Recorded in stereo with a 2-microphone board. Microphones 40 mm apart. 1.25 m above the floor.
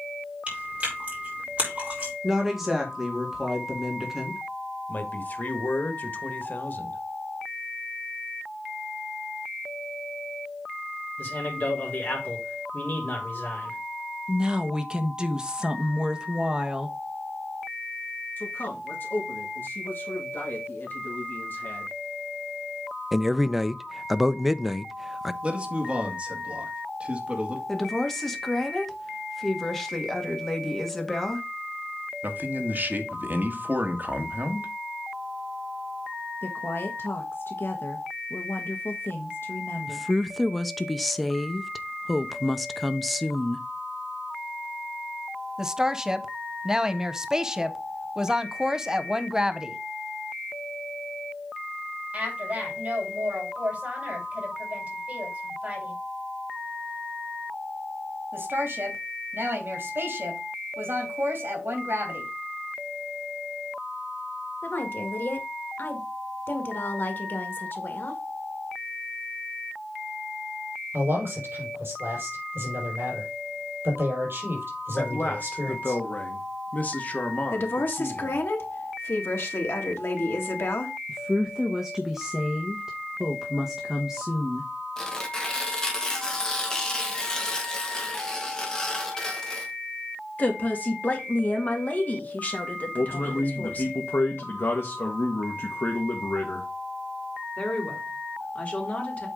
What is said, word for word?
Not exactly, replied the mendicant. Might be three words or twenty thousand. This anecdote of the apple, we need not resign. Now we can do something worthwhile. So come, let's open it and see what sort of diet the antediluvians had. And every night, about midnight, I... Let us move on, said Block. 'Tis but a little... The divorce is granted? Feverishly uttered Lady Isabel. Nothing in the shape of any foreign compound? Their quiet talks together were wonderful things to remember. If Reuther was to be saved, hope must come soon. The starship, now a mere spaceship, was on course at one gravity. After that, no moral force on Earth could have prevented Felix from fighting. The starship, now a mere spaceship, was on course at one gravity. But my dear Lydia, I don't at all like your going such a way off. How long such conquests last is another matter, but they are achieved is everyday experience. At last the bell rang. Missus Charmant. The divorce is granted? Feverishly uttered Lady Isabel. If Reuther was to be saved, hope must come soon. Go Percy Blakeney and my lady, he shouted at the top of his voice. Ultimately, the people prayed to the goddess Aruru to create a liberator. Very well. I shall not attempt...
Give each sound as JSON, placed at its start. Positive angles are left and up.
{"t": 0.5, "sound": "chewing", "side_deg": -30, "distance_m": 5.0}
{"t": 2.2, "sound": "a woman speaking", "side_deg": 0, "distance_m": 3.0}
{"t": 4.9, "sound": "a man speaking", "side_deg": 50, "distance_m": 1.3}
{"t": 11.2, "sound": "a man speaking", "side_deg": 55, "distance_m": 3.5}
{"t": 14.3, "sound": "a woman speaking", "side_deg": -15, "distance_m": 1.0}
{"t": 18.4, "sound": "a man speaking", "side_deg": 60, "distance_m": 2.0}
{"t": 23.1, "sound": "a man speaking", "side_deg": 0, "distance_m": 0.5}
{"t": 25.4, "sound": "a man speaking", "side_deg": -25, "distance_m": 2.0}
{"t": 27.7, "sound": "a woman speaking", "side_deg": 10, "distance_m": 1.6}
{"t": 32.2, "sound": "a man speaking", "side_deg": -45, "distance_m": 1.5}
{"t": 36.4, "sound": "a woman speaking", "side_deg": 75, "distance_m": 1.0}
{"t": 39.9, "sound": "a woman speaking", "side_deg": 5, "distance_m": 0.7}
{"t": 45.6, "sound": "a woman speaking", "side_deg": -15, "distance_m": 0.8}
{"t": 52.1, "sound": "a woman speaking", "side_deg": -30, "distance_m": 5.5}
{"t": 58.3, "sound": "a woman speaking", "side_deg": -60, "distance_m": 3.0}
{"t": 64.6, "sound": "a woman speaking", "side_deg": 60, "distance_m": 1.6}
{"t": 70.9, "sound": "a man speaking", "side_deg": -70, "distance_m": 5.0}
{"t": 75.0, "sound": "a man speaking", "side_deg": 45, "distance_m": 1.7}
{"t": 77.5, "sound": "a woman speaking", "side_deg": 80, "distance_m": 2.0}
{"t": 81.1, "sound": "a woman speaking", "side_deg": -10, "distance_m": 1.2}
{"t": 85.0, "sound": "tearing paper", "side_deg": 20, "distance_m": 2.0}
{"t": 90.4, "sound": "a woman speaking", "side_deg": 45, "distance_m": 2.5}
{"t": 93.0, "sound": "a man speaking", "side_deg": 70, "distance_m": 1.5}
{"t": 97.6, "sound": "a woman speaking", "side_deg": 40, "distance_m": 3.0}